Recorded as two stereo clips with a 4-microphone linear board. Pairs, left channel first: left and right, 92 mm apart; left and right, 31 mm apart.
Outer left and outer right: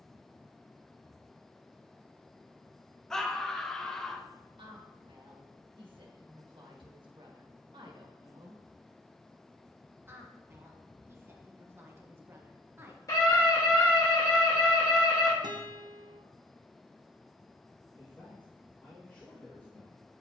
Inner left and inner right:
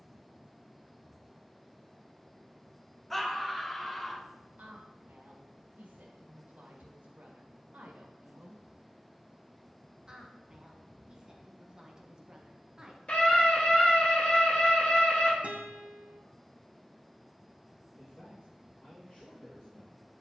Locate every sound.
3.1 s a scream: 5° left (ahead or behind), 0.7 m
4.6 s a woman speaking: 65° right (ahead or behind), 1.4 m
10.1 s a woman speaking: 25° right (ahead or behind), 0.9 m
13.1 s a scream: 35° left (ahead or behind), 1.5 m
15.4 s a guitar: 50° right (ahead or behind), 0.6 m
17.9 s a man speaking: 15° left (ahead or behind), 1.8 m